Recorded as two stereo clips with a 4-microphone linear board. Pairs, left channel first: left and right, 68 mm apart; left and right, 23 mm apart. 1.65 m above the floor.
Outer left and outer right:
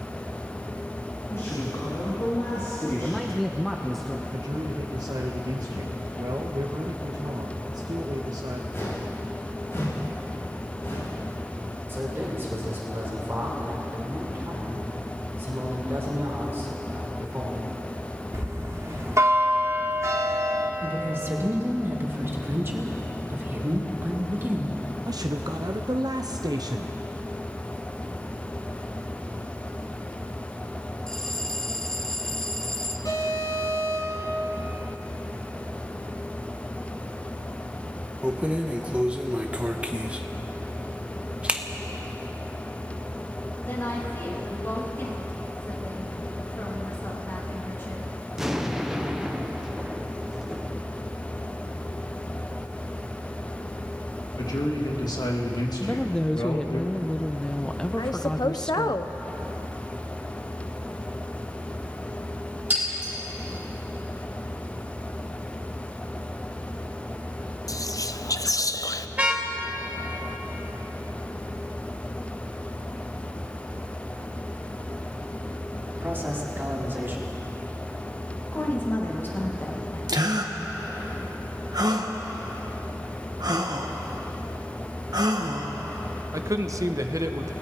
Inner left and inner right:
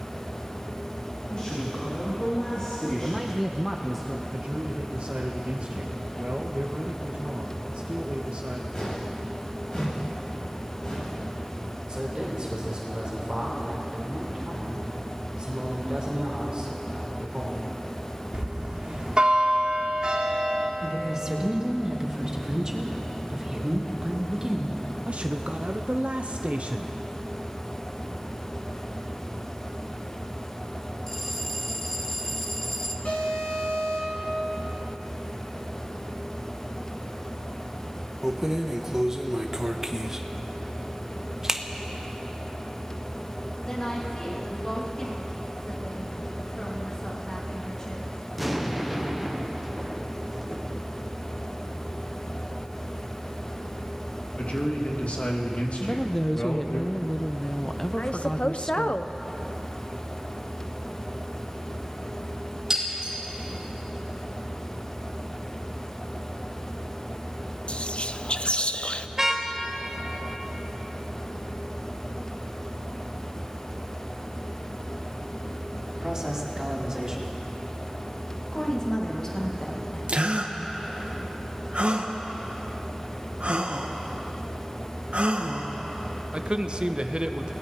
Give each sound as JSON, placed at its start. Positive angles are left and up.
{"t": 1.3, "sound": "a man speaking", "side_deg": 45, "distance_m": 3.5}
{"t": 3.0, "sound": "a man speaking", "side_deg": 0, "distance_m": 1.0}
{"t": 4.3, "sound": "a man speaking", "side_deg": -75, "distance_m": 1.4}
{"t": 8.7, "sound": "a whoosh", "side_deg": 40, "distance_m": 9.5}
{"t": 11.9, "sound": "a man speaking", "side_deg": -35, "distance_m": 5.0}
{"t": 18.3, "sound": "a bell", "side_deg": -50, "distance_m": 1.6}
{"t": 20.8, "sound": "a woman speaking", "side_deg": -35, "distance_m": 3.0}
{"t": 25.1, "sound": "a man speaking", "side_deg": -75, "distance_m": 0.7}
{"t": 31.1, "sound": "a bell", "side_deg": 5, "distance_m": 1.2}
{"t": 33.0, "sound": "an alarm", "side_deg": 75, "distance_m": 8.0}
{"t": 38.2, "sound": "keys jangling", "side_deg": -20, "distance_m": 1.1}
{"t": 43.6, "sound": "a woman speaking", "side_deg": 35, "distance_m": 3.0}
{"t": 48.4, "sound": "an explosion", "side_deg": -5, "distance_m": 1.2}
{"t": 54.4, "sound": "a man speaking", "side_deg": 85, "distance_m": 3.0}
{"t": 55.8, "sound": "a woman speaking", "side_deg": 10, "distance_m": 0.7}
{"t": 58.0, "sound": "a woman speaking", "side_deg": 75, "distance_m": 0.8}
{"t": 62.7, "sound": "breaking glass", "side_deg": -25, "distance_m": 5.5}
{"t": 67.7, "sound": "whispering", "side_deg": 55, "distance_m": 0.6}
{"t": 69.2, "sound": "a car horn", "side_deg": -25, "distance_m": 2.5}
{"t": 76.0, "sound": "a man speaking", "side_deg": -30, "distance_m": 3.5}
{"t": 78.5, "sound": "a woman speaking", "side_deg": 30, "distance_m": 2.0}
{"t": 80.1, "sound": "a gasp", "side_deg": -75, "distance_m": 1.5}
{"t": 86.3, "sound": "a man speaking", "side_deg": -55, "distance_m": 1.1}